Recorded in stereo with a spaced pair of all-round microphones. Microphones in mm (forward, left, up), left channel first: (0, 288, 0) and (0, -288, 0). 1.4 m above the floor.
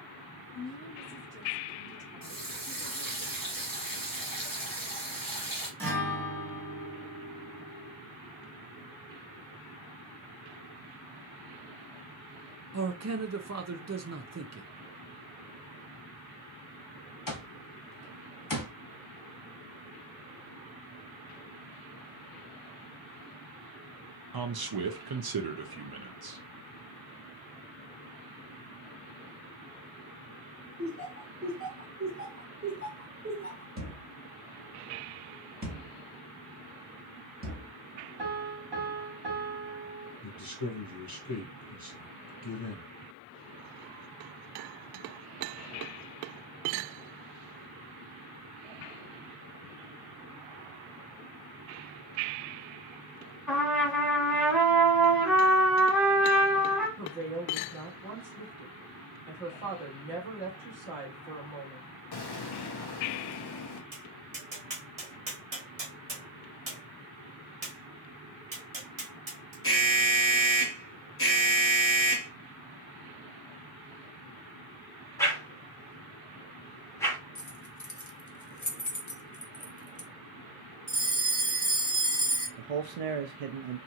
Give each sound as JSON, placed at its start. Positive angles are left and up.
{"t": 0.5, "sound": "a woman speaking", "side_deg": 40, "distance_m": 1.0}
{"t": 2.2, "sound": "a running tap", "side_deg": -35, "distance_m": 1.2}
{"t": 5.8, "sound": "a guitar", "side_deg": 5, "distance_m": 1.9}
{"t": 12.7, "sound": "a man speaking", "side_deg": -30, "distance_m": 0.5}
{"t": 17.3, "sound": "an alarm clock", "side_deg": 35, "distance_m": 1.0}
{"t": 24.3, "sound": "a man speaking", "side_deg": -40, "distance_m": 0.5}
{"t": 30.8, "sound": "laughter", "side_deg": -20, "distance_m": 1.3}
{"t": 33.8, "sound": "a thud", "side_deg": -15, "distance_m": 1.1}
{"t": 38.2, "sound": "a piano", "side_deg": -45, "distance_m": 1.0}
{"t": 40.2, "sound": "a man speaking", "side_deg": 60, "distance_m": 1.7}
{"t": 53.5, "sound": "a trumpet", "side_deg": -5, "distance_m": 2.0}
{"t": 57.0, "sound": "a woman speaking", "side_deg": -5, "distance_m": 1.0}
{"t": 62.1, "sound": "an explosion", "side_deg": 45, "distance_m": 0.5}
{"t": 63.9, "sound": "tapping", "side_deg": -90, "distance_m": 1.5}
{"t": 69.6, "sound": "an alarm", "side_deg": 20, "distance_m": 1.0}
{"t": 75.2, "sound": "a whoosh", "side_deg": 5, "distance_m": 1.1}
{"t": 77.3, "sound": "keys jangling", "side_deg": 35, "distance_m": 0.5}
{"t": 80.9, "sound": "a bell", "side_deg": -25, "distance_m": 1.6}
{"t": 82.6, "sound": "a man speaking", "side_deg": -70, "distance_m": 0.5}